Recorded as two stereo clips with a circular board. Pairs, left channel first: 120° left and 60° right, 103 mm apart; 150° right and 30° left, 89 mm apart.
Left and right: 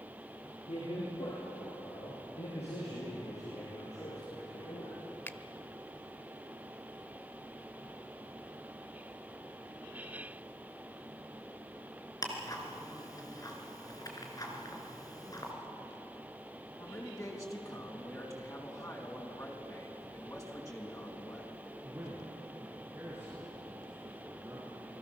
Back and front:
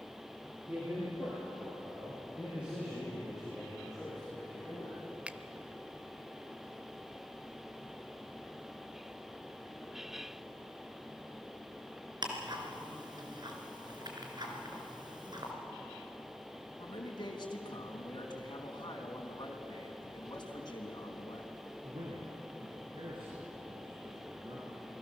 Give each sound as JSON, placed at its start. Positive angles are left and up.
{"t": 0.7, "sound": "a man speaking", "azimuth_deg": 90, "distance_m": 5.5}
{"t": 5.3, "sound": "a finger snap", "azimuth_deg": 85, "distance_m": 0.6}
{"t": 12.2, "sound": "ticking", "azimuth_deg": 65, "distance_m": 3.0}
{"t": 16.8, "sound": "a man speaking", "azimuth_deg": 175, "distance_m": 3.5}
{"t": 21.8, "sound": "a man speaking", "azimuth_deg": 10, "distance_m": 4.5}